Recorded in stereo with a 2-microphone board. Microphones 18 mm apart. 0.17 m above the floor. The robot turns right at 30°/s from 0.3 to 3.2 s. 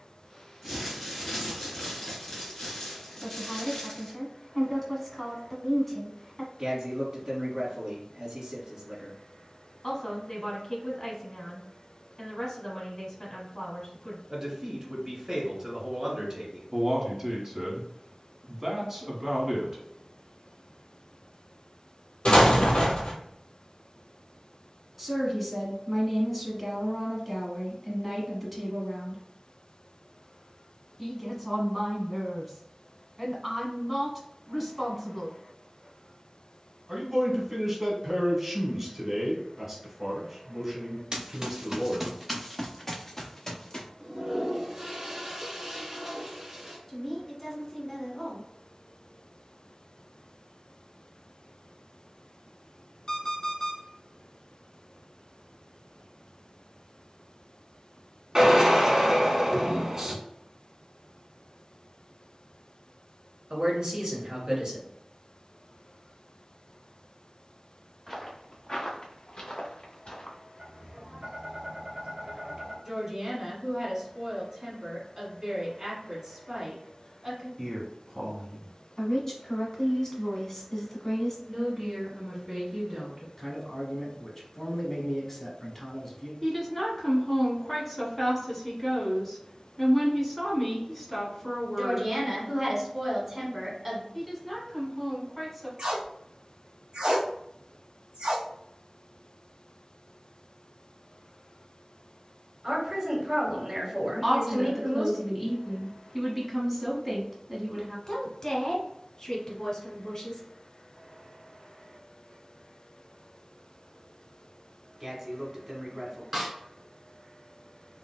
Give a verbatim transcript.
But you have it, attention, and built what is called the lean to. A Gagsby looked at them regretfully as he sipped his liquor. Also, they bought a cake with icing on, and the rest of the money they spent on flowers would... A defeat would be fatal to the whole undertaking. Lottie Tate said, "That's about it." "Sir," he said, "my name is Sir Galeron of Galway, and Knight of the Table Round." "He gets on my nerves, and I'm not responsible." "Are you going to finish that pair of shoes today?" asked Defarge, motioning to Mister Lorry. To me, it doesn't seem bad at all. A word in season, how good is it? Georgiana, who had a spoiled temper, a very acrid spite, a con- Here, Pauline. A rich, correctly used voice is the greatest... No, dear, I'm afraid you don't. Kind of argument which formally made me accept Brentano's view. He does not come home quite so fast as he goes, and when he saw me, he stopped for a word. Georgiana, who had a spoiled temper, a... He does not come home quite so... Our present problem, therefore, is to make the most of an evening. He would become so faint that he would have... Don't, Dad! Shrieked a voice from the bushes. Gagsby looked at them regretfully.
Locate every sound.
0.6 s crumpling: 5° right, 2.0 m; by 4.2 s 70° left, 2.0 m
3.2 s a woman speaking: 10° left (ahead or behind), 1.1 m
6.6 s a man speaking: 30° right (ahead or behind), 1.4 m
9.8 s a woman speaking: 30° left (ahead or behind), 1.1 m
14.3 s a man speaking: 35° right (ahead or behind), 1.4 m
16.7 s a man speaking: 25° right (ahead or behind), 1.2 m
22.2 s an explosion: 70° left (ahead or behind), 1.0 m
25.0 s a woman speaking: 5° right (ahead or behind), 1.1 m
31.0 s a woman speaking: 5° right (ahead or behind), 1.2 m
36.9 s a man speaking: 20° right (ahead or behind), 1.2 m
41.1 s running footsteps: 50° right (ahead or behind), 0.9 m; by 43.9 s 35° left (ahead or behind), 1.4 m
44.0 s a toilet flushing: 25° right (ahead or behind), 1.3 m
46.9 s a woman speaking: 10° left (ahead or behind), 1.7 m
53.1 s an alarm clock: 35° left (ahead or behind), 1.0 m
58.4 s a drill: 35° right (ahead or behind), 1.1 m
63.5 s a man speaking: 45° right (ahead or behind), 1.6 m
68.1 s footsteps: 5° left (ahead or behind), 1.2 m; by 70.4 s 75° left (ahead or behind), 2 m
70.6 s tapping: 55° right (ahead or behind), 1.9 m
72.8 s a woman speaking: 35° right (ahead or behind), 1.5 m
77.6 s a man speaking: 5° right (ahead or behind), 1.2 m
79.0 s a woman speaking: 25° left (ahead or behind), 1.1 m
81.5 s a woman speaking: 25° right (ahead or behind), 1.8 m
83.4 s a man speaking: 10° left (ahead or behind), 1.0 m
86.4 s a woman speaking: 5° left (ahead or behind), 1.6 m
91.8 s a woman speaking: 25° right (ahead or behind), 1.3 m
94.1 s a woman speaking: 5° left (ahead or behind), 1.1 m
95.8 s tape being pulled: 75° right (ahead or behind), 1.0 m
102.6 s a woman speaking: 45° right (ahead or behind), 2.0 m
104.2 s a woman speaking: 10° right (ahead or behind), 1.0 m
108.1 s a woman speaking: 35° left (ahead or behind), 1.2 m
115.0 s a man speaking: 25° right (ahead or behind), 1.1 m
116.3 s a snare drum: 20° right (ahead or behind), 1.4 m